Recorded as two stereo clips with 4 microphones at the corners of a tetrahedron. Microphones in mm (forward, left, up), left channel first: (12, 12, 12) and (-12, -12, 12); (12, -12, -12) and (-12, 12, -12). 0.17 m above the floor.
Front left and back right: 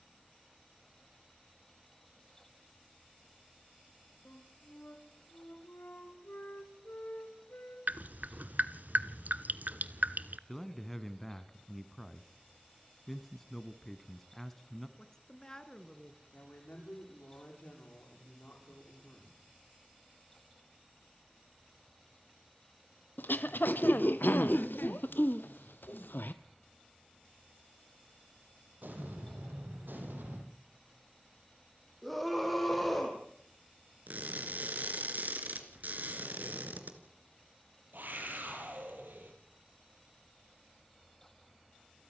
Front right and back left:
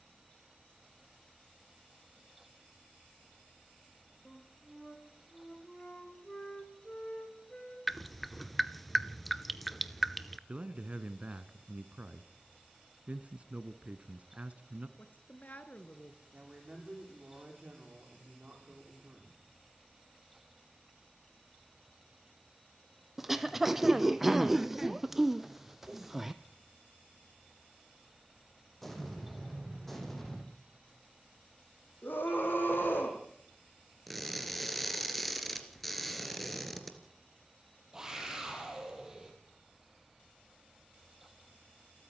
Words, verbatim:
Delighted to have him back, and he cried. Vincent's noble patrons asked him, "What's the matter, little..." "Now remember that you are a general and do not go over."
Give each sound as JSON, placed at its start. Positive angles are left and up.
{"t": 4.2, "sound": "a flute", "azimuth_deg": 30, "distance_m": 4.5}
{"t": 7.9, "sound": "dripping", "azimuth_deg": -130, "distance_m": 1.0}
{"t": 10.5, "sound": "a man speaking", "azimuth_deg": 125, "distance_m": 1.5}
{"t": 15.0, "sound": "a woman speaking", "azimuth_deg": -20, "distance_m": 2.0}
{"t": 16.3, "sound": "a woman speaking", "azimuth_deg": 75, "distance_m": 9.5}
{"t": 23.2, "sound": "throat clearing", "azimuth_deg": 55, "distance_m": 1.1}
{"t": 28.8, "sound": "an explosion", "azimuth_deg": -130, "distance_m": 7.0}
{"t": 32.0, "sound": "a scream", "azimuth_deg": -45, "distance_m": 6.0}
{"t": 34.1, "sound": "crushing", "azimuth_deg": -130, "distance_m": 3.0}
{"t": 37.9, "sound": "a scream", "azimuth_deg": -150, "distance_m": 5.5}